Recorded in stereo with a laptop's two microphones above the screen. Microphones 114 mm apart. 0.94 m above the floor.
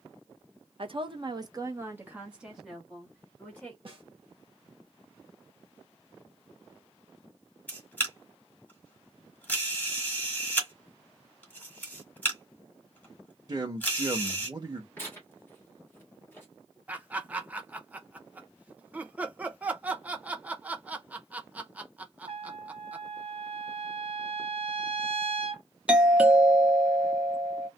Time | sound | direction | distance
0.8 | a woman speaking | 50° right (ahead or behind) | 0.8 m
3.9 | a snare drum | 50° right (ahead or behind) | 1.2 m
7.7 | a camera shutter | 15° left (ahead or behind) | 1.5 m
13.5 | a man speaking | 35° right (ahead or behind) | 0.8 m
15.0 | tearing paper | 20° left (ahead or behind) | 1.4 m
16.9 | laughter | 15° right (ahead or behind) | 0.7 m
22.3 | a trumpet | 60° right (ahead or behind) | 1.3 m
25.9 | a doorbell | 10° right (ahead or behind) | 0.7 m